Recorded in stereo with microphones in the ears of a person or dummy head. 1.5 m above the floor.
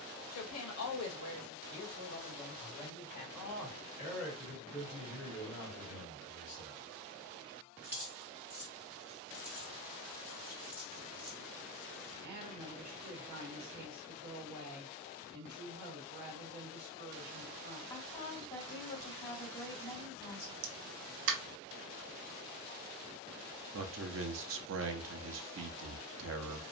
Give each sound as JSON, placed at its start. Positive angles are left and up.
{"t": 0.3, "sound": "a woman speaking", "side_deg": 85, "distance_m": 0.8}
{"t": 1.7, "sound": "a man speaking", "side_deg": 45, "distance_m": 1.3}
{"t": 3.3, "sound": "a man speaking", "side_deg": 0, "distance_m": 1.2}
{"t": 7.8, "sound": "keys jangling", "side_deg": -10, "distance_m": 1.0}
{"t": 12.2, "sound": "a woman speaking", "side_deg": -50, "distance_m": 1.1}
{"t": 17.9, "sound": "a woman speaking", "side_deg": 25, "distance_m": 1.7}
{"t": 20.6, "sound": "a pop", "side_deg": -70, "distance_m": 0.6}
{"t": 23.7, "sound": "a man speaking", "side_deg": -65, "distance_m": 0.5}